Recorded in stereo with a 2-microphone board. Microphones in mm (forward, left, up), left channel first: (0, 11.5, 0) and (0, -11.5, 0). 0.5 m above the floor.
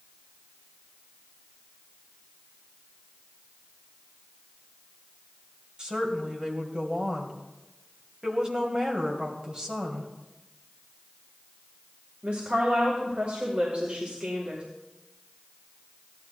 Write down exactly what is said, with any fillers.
Certainly they would go on. It was no matter about the sun. Miss Carlyle compressed her lips as she scanned it.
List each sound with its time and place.
5.8 s a woman speaking: 35° right (ahead or behind), 2 m
12.2 s a woman speaking: 55° right (ahead or behind), 2 m